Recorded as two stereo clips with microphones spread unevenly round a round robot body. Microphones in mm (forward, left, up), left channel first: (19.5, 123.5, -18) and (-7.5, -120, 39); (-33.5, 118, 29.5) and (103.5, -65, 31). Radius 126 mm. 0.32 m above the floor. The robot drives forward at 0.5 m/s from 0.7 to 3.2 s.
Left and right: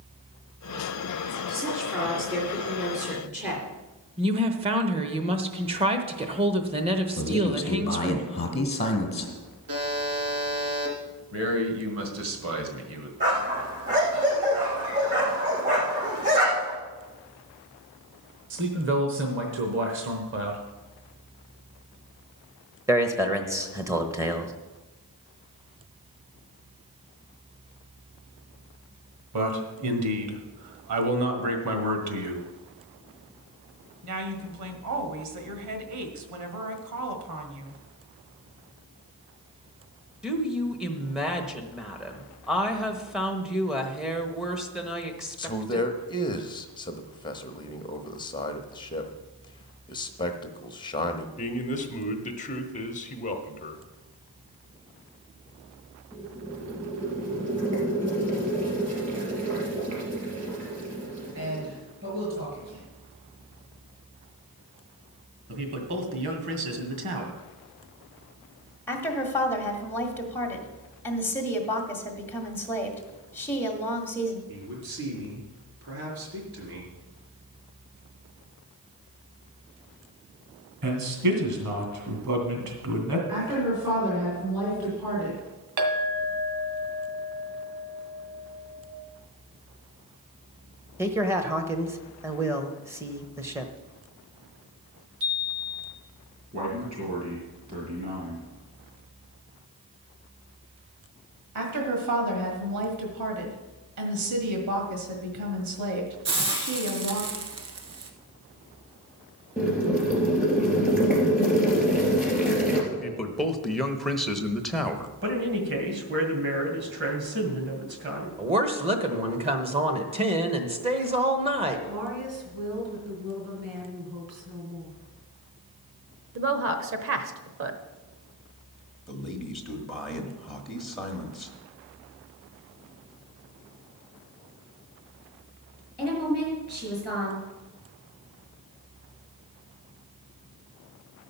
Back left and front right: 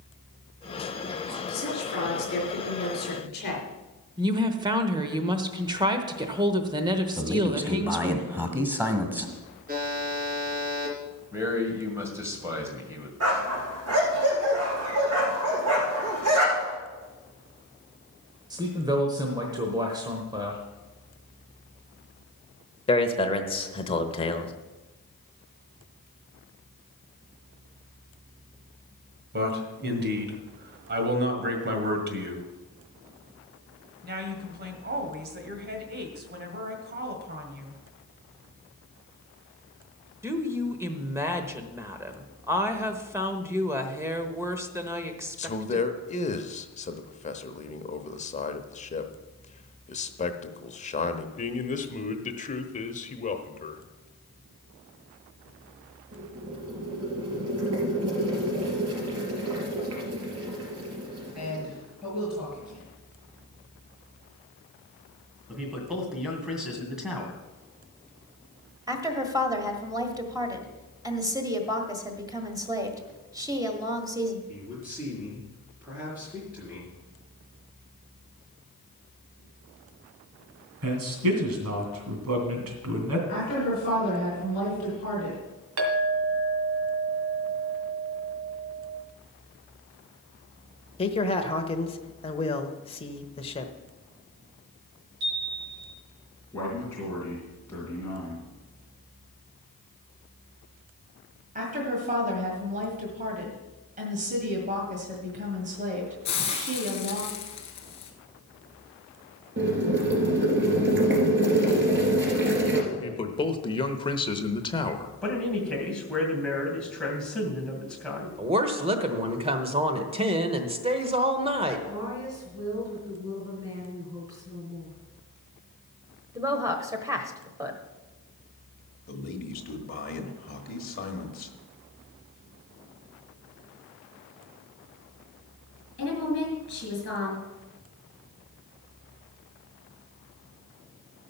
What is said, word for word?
Such frauds there could be no certain check. When you have found her, you must contrive to get hold of the net of steel that hangs from in haughty silence. Mary, you must despise me, you. Sleep envelops him like to a black storm cloud. Various veterans had told him tales. But, indeed, I will not break my word to you. Now you complain always that your head aches whenever I call upon you. Do you imagine, madam, I have found you a hair worse than I expected? So there is, said the professor, leaning over the side of the ship, his spectacles shining. Being in this mood, the truth is he welcomed her. And, but we'll talk again. Let me put both the young princes in the tower. After her father had from life departed, and the city of Bacchus had become enslaved, she, a long season... He would see me, perhaps speak to me. Hence it is not repugnant to admit. After her father had from life departed. Take your hat, Hawkins, and we'll see the ship. White majority, thirty-nine. After her father had from life departed, and the city of Bacchus had become enslaved, she, a long... They put both the young princes in the tower. But in any case, where the merit is transcendent of its kind. A worse-looking one comes on at ten and stays all night. Marius willed with the will of a man who hopes no more. The Mohawks are past the foot. The lady stood by in haughty silence. In a moment, she was gone.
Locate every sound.
1.5 s a woman speaking: straight behind, 4 m
4.2 s a woman speaking: 35° right, 1.0 m
7.2 s a man speaking: 30° left, 1.9 m
9.7 s a buzzer: 110° right, 3 m
11.3 s a man speaking: 130° right, 2 m
13.2 s a dog barking: 40° right, 4 m
18.5 s a man speaking: 115° right, 1.2 m
22.9 s a man speaking: 170° left, 1.0 m
29.3 s a man speaking: 85° right, 1.9 m
34.0 s a woman speaking: 90° right, 1.9 m
40.2 s a woman speaking: 15° left, 1.0 m
45.4 s a man speaking: 105° left, 0.9 m
51.4 s a man speaking: 90° left, 1.2 m
56.1 s boiling: 35° right, 4 m
61.4 s a man speaking: 145° right, 6.5 m
65.5 s a man speaking: 140° right, 2 m
68.9 s a woman speaking: 15° left, 1.7 m
74.5 s a man speaking: 135° right, 5 m
80.8 s a man speaking: 75° right, 2.5 m
83.3 s a woman speaking: straight behind, 5 m
85.8 s a clink: 80° right, 2 m
91.0 s a man speaking: 170° left, 0.9 m
95.2 s a chime: 100° right, 3.5 m
96.5 s a man speaking: 150° right, 3 m
101.5 s a woman speaking: 105° right, 1.9 m
106.2 s a hiss: 165° right, 1.0 m
109.6 s boiling: 10° right, 2 m
112.9 s a man speaking: 130° left, 0.9 m
115.2 s a man speaking: 145° right, 2.5 m
118.4 s a woman speaking: 30° right, 1.1 m
121.9 s a woman speaking: 130° right, 4 m
126.3 s a woman speaking: 125° right, 1.1 m
129.1 s a man speaking: 160° left, 1.5 m
136.0 s a woman speaking: 175° left, 6 m